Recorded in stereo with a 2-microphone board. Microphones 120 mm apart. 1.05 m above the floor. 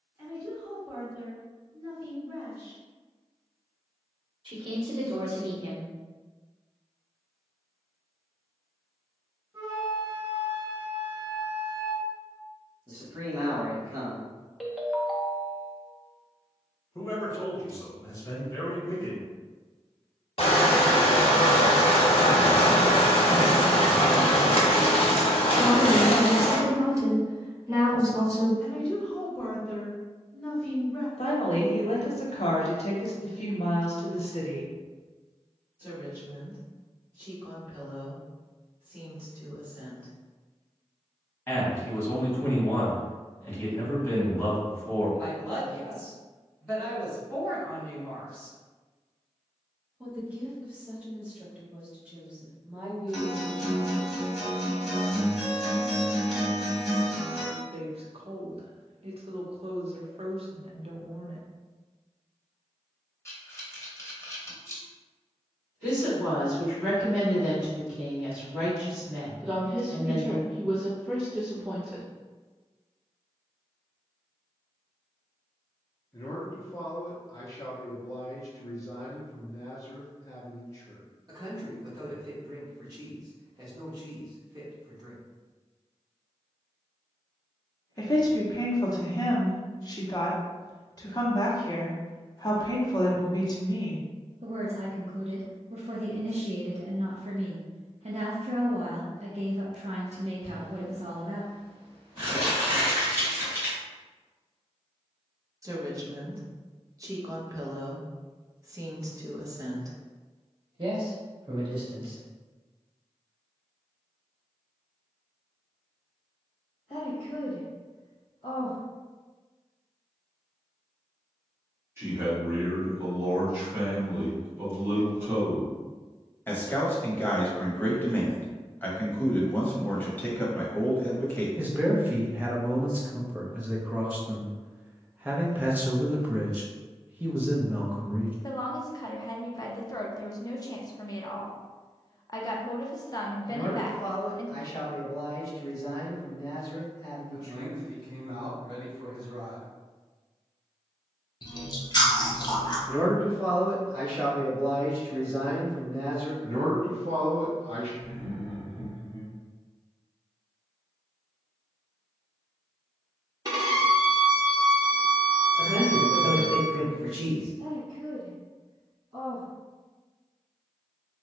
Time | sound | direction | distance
0.2 | a woman speaking | 30° right (ahead or behind) | 1.4 m
4.5 | a woman speaking | 40° right (ahead or behind) | 0.9 m
9.5 | a flute | 35° right (ahead or behind) | 1.2 m
12.9 | a man speaking | 25° right (ahead or behind) | 1.2 m
14.6 | a ringtone | centre (ahead or behind) | 0.5 m
16.9 | a man speaking | 25° left (ahead or behind) | 1.0 m
20.4 | crushing | 55° left (ahead or behind) | 0.9 m
25.6 | a woman speaking | 30° right (ahead or behind) | 0.9 m
28.6 | a woman speaking | 10° left (ahead or behind) | 1.2 m
31.2 | a woman speaking | 65° left (ahead or behind) | 0.8 m
35.8 | a woman speaking | 20° right (ahead or behind) | 2.0 m
41.5 | a man speaking | 20° left (ahead or behind) | 1.2 m
45.2 | a woman speaking | 10° left (ahead or behind) | 1.5 m
50.0 | a woman speaking | 10° right (ahead or behind) | 1.1 m
53.1 | a guitar | centre (ahead or behind) | 1.2 m
57.6 | a woman speaking | 60° right (ahead or behind) | 0.6 m
63.2 | breathing | 25° left (ahead or behind) | 0.7 m
65.8 | a woman speaking | 10° right (ahead or behind) | 1.8 m
69.4 | a woman speaking | 5° right (ahead or behind) | 0.5 m
76.1 | a man speaking | 30° left (ahead or behind) | 0.5 m
81.3 | a man speaking | 35° right (ahead or behind) | 1.0 m
88.0 | a woman speaking | 35° left (ahead or behind) | 0.6 m
94.4 | a woman speaking | 65° right (ahead or behind) | 0.5 m
100.4 | crumpling | 25° right (ahead or behind) | 1.5 m
105.6 | a woman speaking | 30° right (ahead or behind) | 0.7 m
110.8 | a man speaking | 45° right (ahead or behind) | 1.0 m
116.9 | a woman speaking | 35° left (ahead or behind) | 0.9 m
122.0 | a man speaking | 25° right (ahead or behind) | 1.4 m
126.5 | a man speaking | 15° left (ahead or behind) | 0.7 m
131.6 | a man speaking | 15° right (ahead or behind) | 0.6 m
138.4 | a woman speaking | 35° left (ahead or behind) | 0.5 m
143.5 | a man speaking | 30° left (ahead or behind) | 1.1 m
147.3 | a man speaking | 45° right (ahead or behind) | 1.6 m
151.4 | chewing | 40° left (ahead or behind) | 0.6 m
152.8 | a man speaking | 15° right (ahead or behind) | 1.9 m
156.4 | a man speaking | 60° right (ahead or behind) | 1.1 m
158.0 | laughter | 35° right (ahead or behind) | 1.8 m
163.4 | a violin | 35° right (ahead or behind) | 0.7 m
165.6 | a man speaking | 50° right (ahead or behind) | 1.1 m
167.6 | a woman speaking | 35° right (ahead or behind) | 2.0 m